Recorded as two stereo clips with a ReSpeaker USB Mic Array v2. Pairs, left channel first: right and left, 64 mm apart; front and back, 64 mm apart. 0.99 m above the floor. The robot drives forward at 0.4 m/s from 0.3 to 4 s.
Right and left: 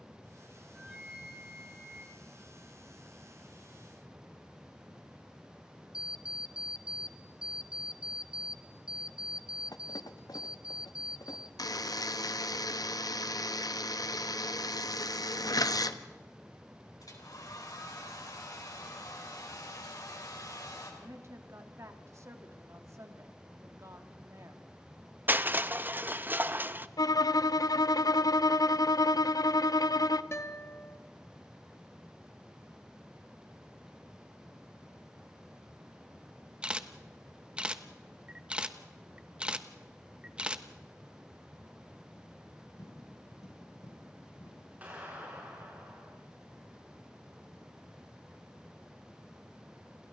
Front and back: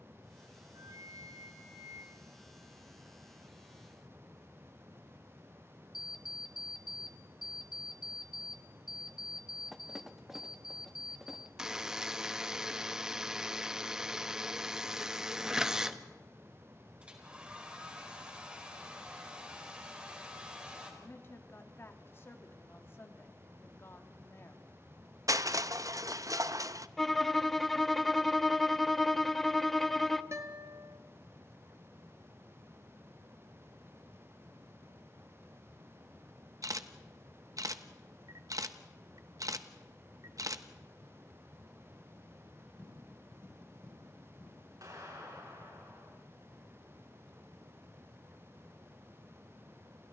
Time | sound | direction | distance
0.6 | a flute | 165° left | 6.5 m
5.9 | an alarm clock | 95° right | 0.9 m
11.6 | a buzzer | 100° right | 1.0 m
17.0 | a hair dryer | 110° right | 4 m
21.0 | a woman speaking | 50° left | 1.9 m
25.3 | crushing | 150° left | 0.6 m
27.0 | a violin | 90° right | 0.6 m
30.3 | a guitar | 135° right | 1.3 m
36.6 | a camera shutter | 160° left | 0.9 m
42.7 | tapping | 70° right | 6.5 m
44.8 | a clap | 155° left | 9.5 m